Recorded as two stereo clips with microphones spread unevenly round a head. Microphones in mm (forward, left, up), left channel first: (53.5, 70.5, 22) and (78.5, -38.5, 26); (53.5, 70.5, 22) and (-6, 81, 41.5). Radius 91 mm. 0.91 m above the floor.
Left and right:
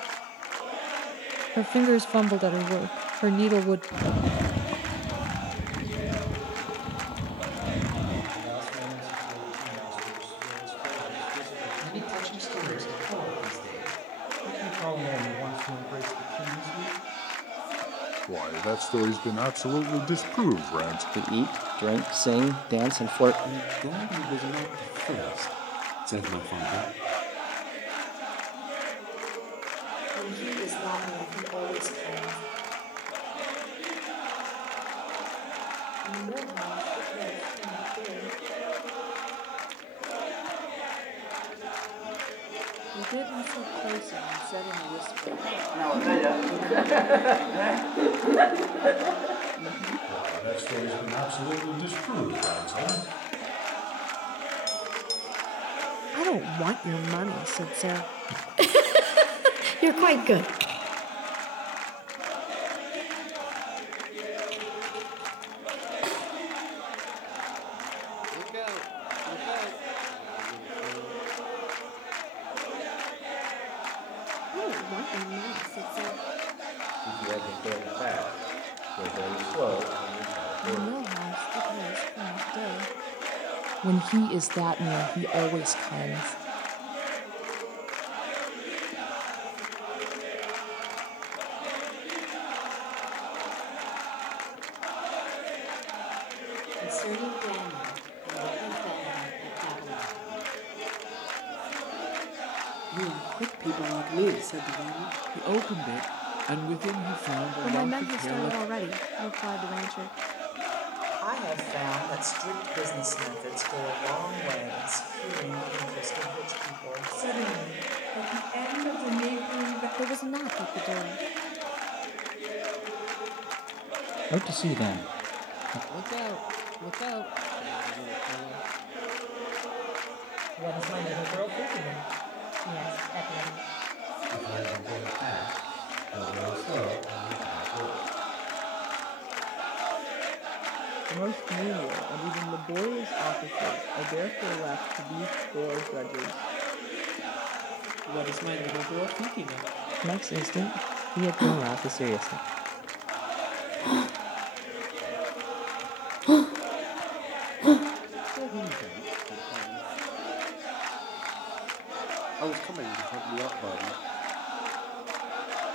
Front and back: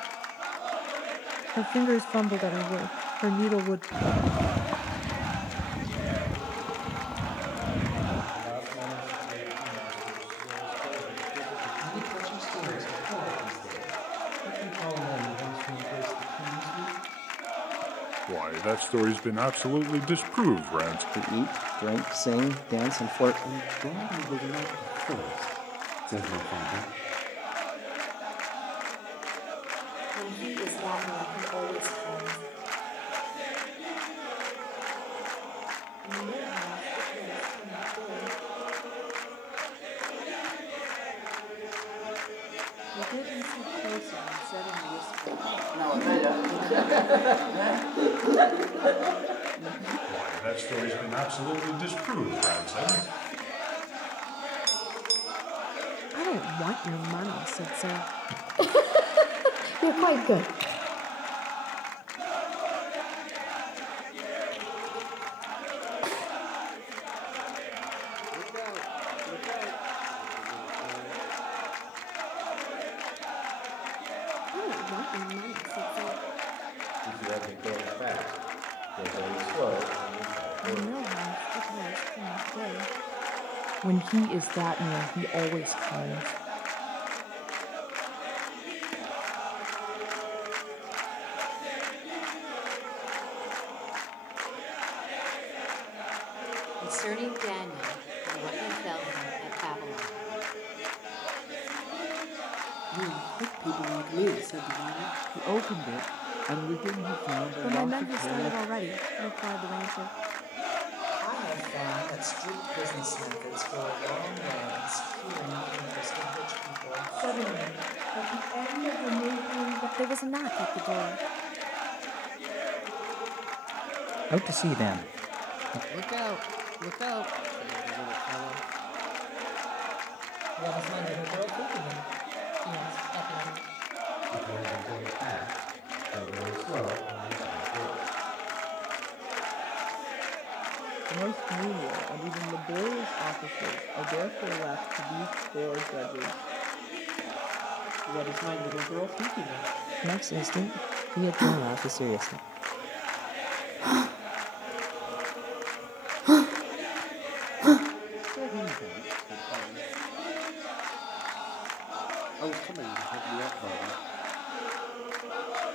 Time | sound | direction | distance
1.6 | a woman speaking | 55° right | 0.5 m
3.9 | a rattle | 65° left | 1.5 m
8.3 | a man speaking | 115° right | 5.5 m
11.8 | a man speaking | 55° right | 9 m
14.4 | a man speaking | 10° right | 5.5 m
18.3 | a man speaking | 105° left | 0.7 m
21.1 | a man speaking | 30° right | 1.0 m
23.4 | a man speaking | 75° right | 2.5 m
30.1 | a woman speaking | 50° left | 4 m
36.0 | a woman speaking | 160° right | 5 m
42.9 | a woman speaking | 25° right | 2 m
45.3 | laughter | 155° right | 1.3 m
50.1 | a man speaking | 65° left | 7 m
52.4 | tapping | 175° left | 0.8 m
56.1 | a woman speaking | 25° right | 0.5 m
58.3 | a giggle | 80° right | 1.1 m
60.6 | typing on a keyboard | 55° right | 8.5 m
66.0 | a snare drum | 140° right | 5 m
68.3 | a man speaking | 65° right | 2.5 m
74.5 | a woman speaking | 145° right | 1.9 m
77.0 | a man speaking | 150° right | 4.5 m
80.6 | a woman speaking | 115° right | 1.0 m
83.8 | a woman speaking | 115° right | 0.7 m
96.8 | a woman speaking | 85° left | 4 m
102.9 | a woman speaking | 15° right | 1.7 m
105.3 | a woman speaking | 110° right | 0.8 m
107.6 | a woman speaking | straight behind | 0.6 m
111.2 | a woman speaking | 10° right | 4 m
117.1 | a woman speaking | 80° right | 5.5 m
120.0 | a woman speaking | 115° left | 0.7 m
124.3 | a man speaking | 125° left | 0.8 m
125.9 | a man speaking | 145° left | 0.7 m
130.6 | a woman speaking | 155° right | 4 m
134.3 | a man speaking | 65° right | 7.5 m
141.1 | a woman speaking | 135° right | 0.8 m
148.1 | a woman speaking | 110° right | 1.8 m
150.0 | a man speaking | 160° right | 0.6 m
151.4 | a gasp | 165° left | 1.0 m
158.4 | a man speaking | 55° left | 1.6 m
162.4 | a man speaking | 5° right | 1.6 m